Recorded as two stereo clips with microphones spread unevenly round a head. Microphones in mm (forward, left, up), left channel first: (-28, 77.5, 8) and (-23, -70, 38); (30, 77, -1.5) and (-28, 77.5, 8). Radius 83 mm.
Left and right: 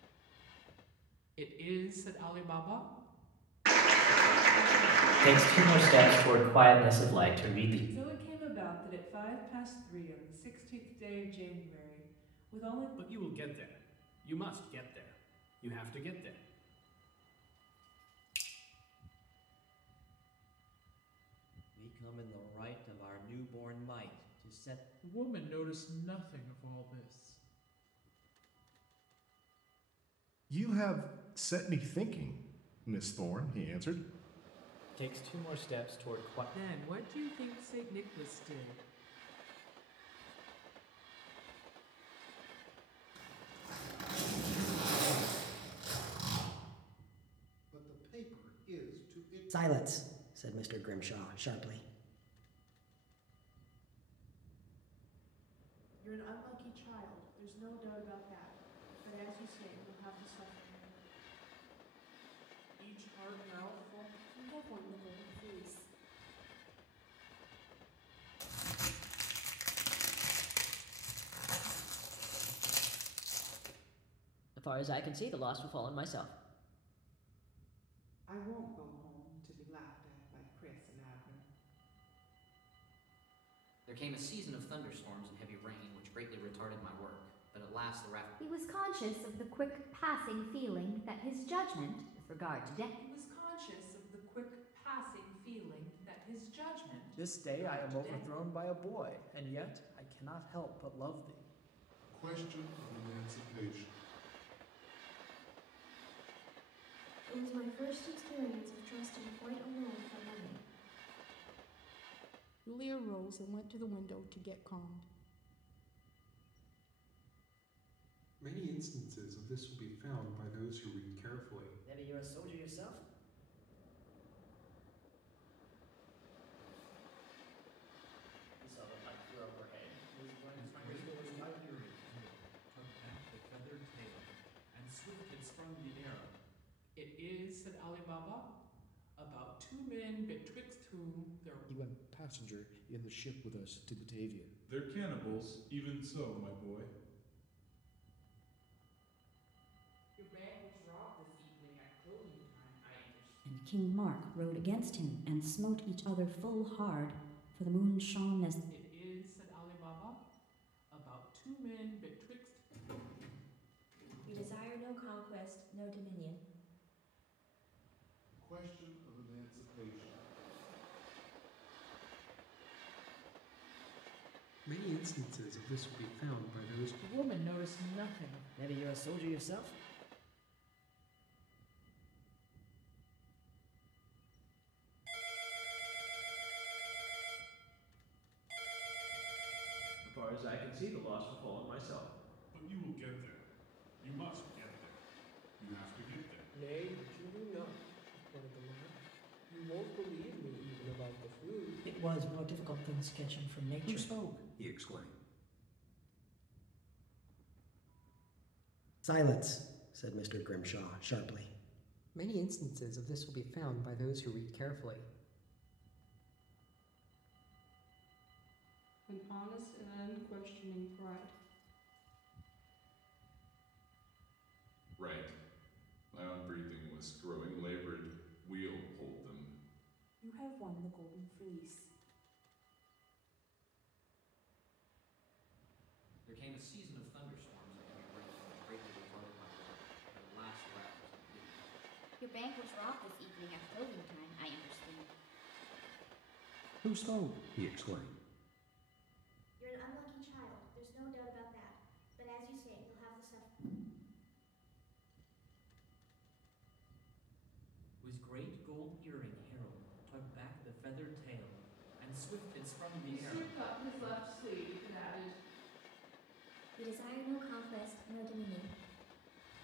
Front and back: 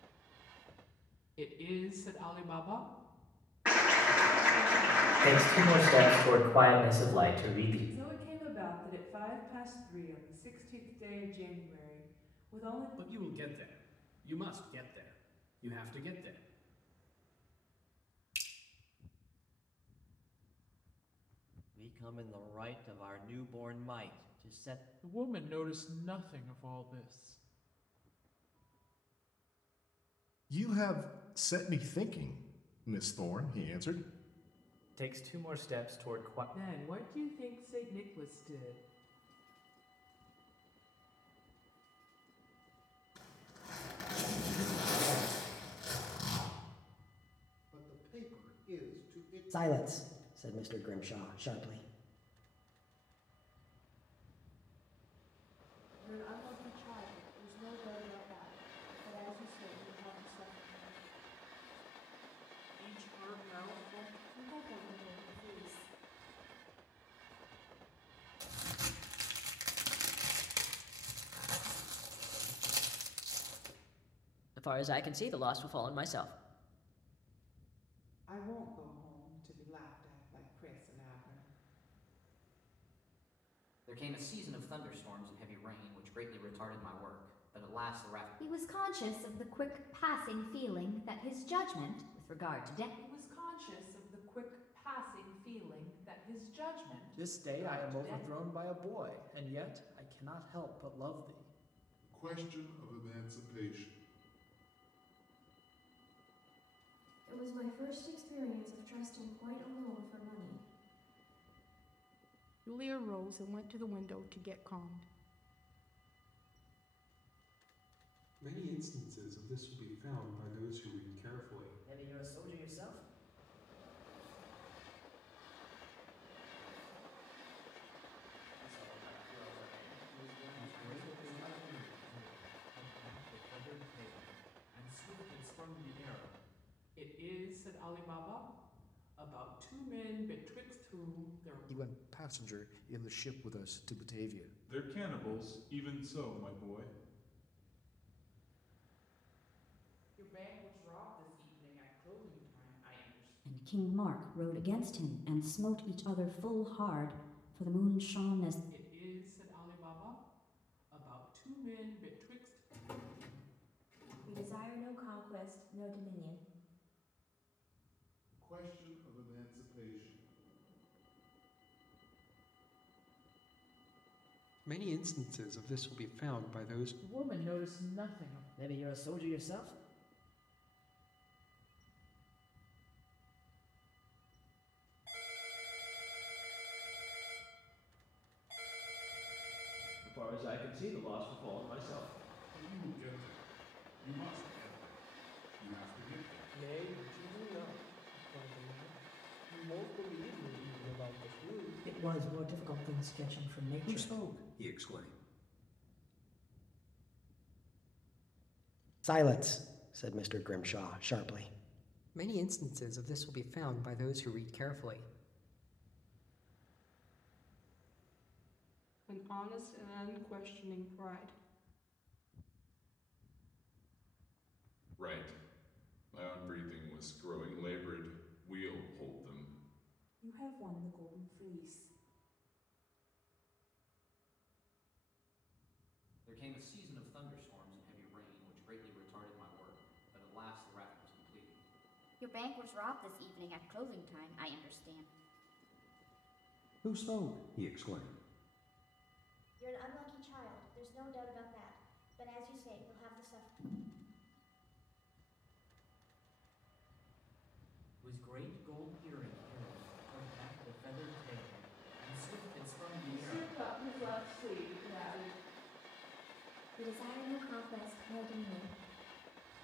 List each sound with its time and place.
1.4 s a woman speaking: 45° right, 1.3 m
3.6 s a clap: 100° right, 2.5 m
5.2 s a man speaking: 130° right, 6 m
7.9 s a woman speaking: 125° right, 5.5 m
13.0 s a man speaking: 170° left, 1.6 m
18.4 s dripping: 170° left, 1.1 m
21.8 s a man speaking: 120° left, 0.7 m
25.0 s a woman speaking: 115° left, 0.6 m
30.5 s a man speaking: straight ahead, 0.7 m
35.0 s a man speaking: 145° left, 1.0 m
36.5 s a woman speaking: 85° right, 0.7 m
43.1 s a zipper: 30° right, 4 m
47.7 s a man speaking: 100° right, 4 m
49.5 s a man speaking: 65° right, 1.0 m
56.0 s a woman speaking: 95° right, 4 m
62.8 s a woman speaking: 20° right, 3 m
64.3 s a woman speaking: 135° right, 3 m
68.4 s a crack: 160° left, 0.8 m
74.6 s a man speaking: 25° left, 0.6 m
78.3 s a woman speaking: 30° right, 2 m
83.9 s a man speaking: 105° right, 2.5 m
88.4 s a woman speaking: straight ahead, 0.8 m
93.0 s a woman speaking: 90° right, 5 m
97.2 s a man speaking: 165° left, 1.1 m
102.0 s a man speaking: 80° right, 3 m
107.3 s a woman speaking: 165° right, 5 m
112.7 s a woman speaking: 150° left, 0.5 m
118.4 s a man speaking: 155° right, 3.5 m
121.8 s a man speaking: 125° right, 3.5 m
128.6 s a man speaking: 130° right, 4 m
130.6 s a man speaking: 100° right, 3.5 m
137.0 s a woman speaking: 105° right, 3.5 m
141.7 s a man speaking: 35° left, 0.6 m
144.7 s a man speaking: 60° right, 3.5 m
150.2 s a woman speaking: 40° right, 4.5 m
153.4 s a woman speaking: 30° right, 1.1 m
158.7 s a woman speaking: 170° right, 1.6 m
162.7 s a drawer: 55° left, 1.4 m
164.3 s a woman speaking: 110° right, 5 m
168.3 s a man speaking: 120° right, 2.5 m
174.7 s a man speaking: 75° left, 0.9 m
177.0 s a woman speaking: 125° right, 0.6 m
178.6 s a man speaking: 45° right, 0.8 m
185.1 s a ringtone: 110° right, 4 m
190.1 s a man speaking: 70° right, 1.5 m
192.5 s a man speaking: 120° right, 5.5 m
196.5 s a woman speaking: straight ahead, 2.5 m
201.8 s a man speaking: 145° right, 2.5 m
203.9 s a man speaking: 5° left, 1.4 m
209.0 s a man speaking: 75° left, 0.7 m
212.2 s a man speaking: 25° left, 0.6 m
219.1 s a woman speaking: 50° left, 1.6 m
225.0 s a man speaking: 20° right, 3 m
230.2 s a woman speaking: 160° right, 4 m
236.3 s a man speaking: 90° right, 5 m
242.2 s a woman speaking: 140° left, 0.8 m
246.8 s a man speaking: 45° right, 0.5 m
249.6 s a woman speaking: 50° right, 6 m
253.6 s a thud: 70° right, 4.5 m
258.0 s a man speaking: 100° right, 3 m
263.1 s a woman speaking: 80° right, 4 m
266.8 s a woman speaking: 55° right, 3 m